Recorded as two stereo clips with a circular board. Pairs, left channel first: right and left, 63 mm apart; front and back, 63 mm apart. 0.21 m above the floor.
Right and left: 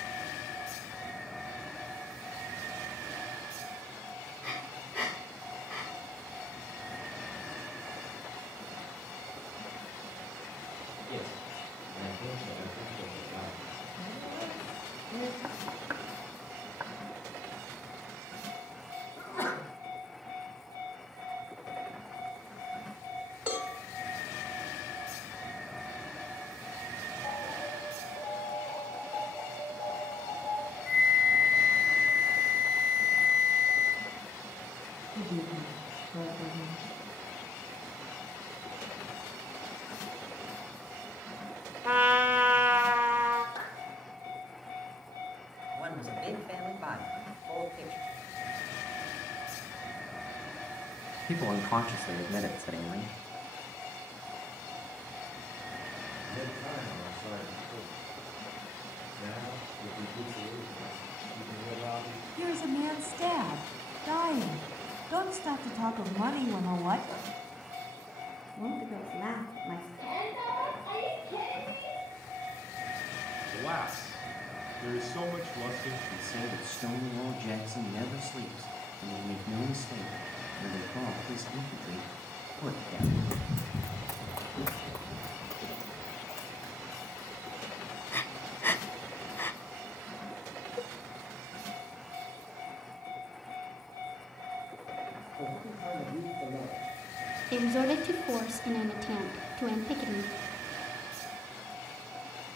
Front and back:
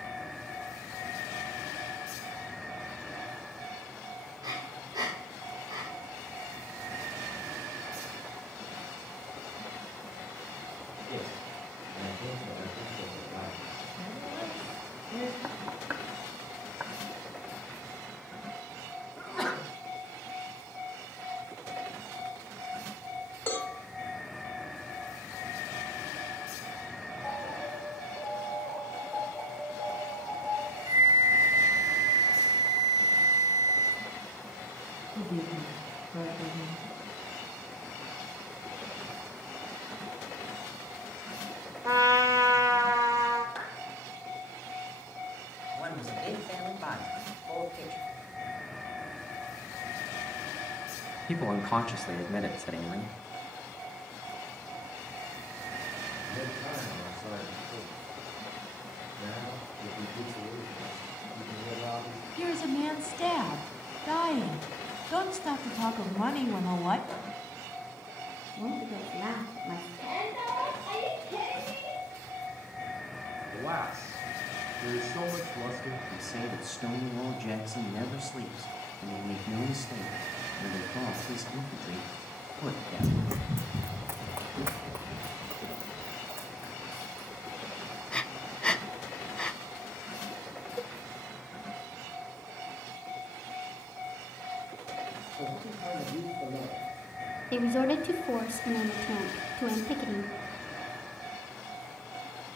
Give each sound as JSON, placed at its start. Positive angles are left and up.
{"t": 4.4, "sound": "breathing", "azimuth_deg": -155, "distance_m": 5.5}
{"t": 11.1, "sound": "a man speaking", "azimuth_deg": -130, "distance_m": 5.0}
{"t": 14.0, "sound": "a woman speaking", "azimuth_deg": -100, "distance_m": 3.5}
{"t": 15.4, "sound": "knocking", "azimuth_deg": 130, "distance_m": 0.7}
{"t": 19.2, "sound": "a sneeze", "azimuth_deg": -80, "distance_m": 1.8}
{"t": 23.5, "sound": "a cowbell", "azimuth_deg": 35, "distance_m": 1.4}
{"t": 27.2, "sound": "an alarm", "azimuth_deg": -85, "distance_m": 2.5}
{"t": 30.9, "sound": "a flute", "azimuth_deg": 180, "distance_m": 2.5}
{"t": 35.1, "sound": "a woman speaking", "azimuth_deg": -70, "distance_m": 5.5}
{"t": 41.9, "sound": "a trumpet", "azimuth_deg": 155, "distance_m": 1.0}
{"t": 43.5, "sound": "a clap", "azimuth_deg": -85, "distance_m": 5.5}
{"t": 45.8, "sound": "a man speaking", "azimuth_deg": 55, "distance_m": 1.6}
{"t": 51.3, "sound": "a man speaking", "azimuth_deg": -75, "distance_m": 1.2}
{"t": 56.3, "sound": "a man speaking", "azimuth_deg": -130, "distance_m": 6.5}
{"t": 62.4, "sound": "a woman speaking", "azimuth_deg": 75, "distance_m": 1.2}
{"t": 67.1, "sound": "a microwave", "azimuth_deg": -85, "distance_m": 4.0}
{"t": 68.6, "sound": "a woman speaking", "azimuth_deg": -135, "distance_m": 1.8}
{"t": 70.0, "sound": "a shout", "azimuth_deg": -105, "distance_m": 4.5}
{"t": 73.5, "sound": "a man speaking", "azimuth_deg": 180, "distance_m": 1.4}
{"t": 76.1, "sound": "a man speaking", "azimuth_deg": -95, "distance_m": 1.5}
{"t": 83.0, "sound": "running footsteps", "azimuth_deg": -145, "distance_m": 0.6}
{"t": 88.1, "sound": "breathing", "azimuth_deg": -65, "distance_m": 0.5}
{"t": 90.8, "sound": "a cowbell", "azimuth_deg": -90, "distance_m": 1.0}
{"t": 95.4, "sound": "a man speaking", "azimuth_deg": -135, "distance_m": 3.5}
{"t": 97.5, "sound": "a woman speaking", "azimuth_deg": 15, "distance_m": 1.2}